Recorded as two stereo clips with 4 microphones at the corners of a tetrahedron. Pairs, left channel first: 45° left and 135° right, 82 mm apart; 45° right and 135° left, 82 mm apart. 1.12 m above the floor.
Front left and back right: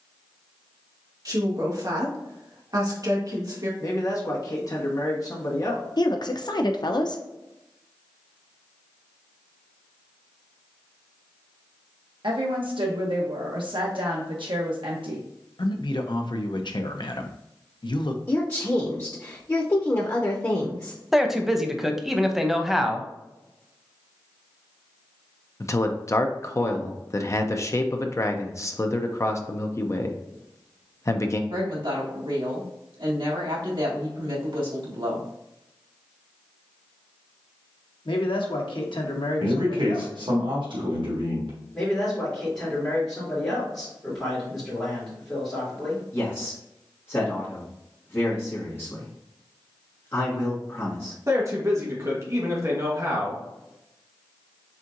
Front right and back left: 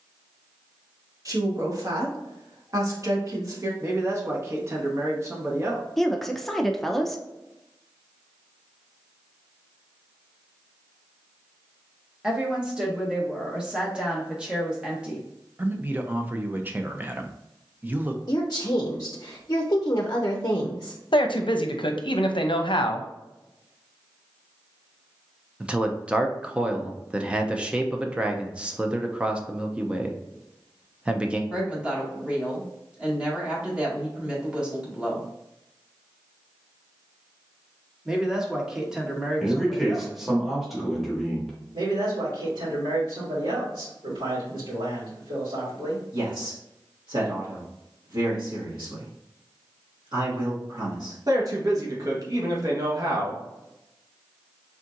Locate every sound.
1.2 s a woman speaking: straight behind, 1.4 m
3.8 s a man speaking: 85° left, 1.2 m
6.0 s a woman speaking: 40° left, 0.7 m
12.2 s a woman speaking: 145° right, 0.8 m
15.6 s a man speaking: 70° left, 0.6 m
18.3 s a woman speaking: 10° right, 0.6 m
21.1 s a man speaking: 50° right, 0.6 m
25.6 s a man speaking: 70° left, 0.5 m
31.5 s a woman speaking: 150° right, 2 m
38.0 s a man speaking: 50° left, 1.1 m
39.4 s a man speaking: 135° right, 1.7 m
41.7 s a man speaking: 130° left, 2.5 m
46.1 s a man speaking: 110° left, 1.6 m
51.3 s a man speaking: 175° left, 1.2 m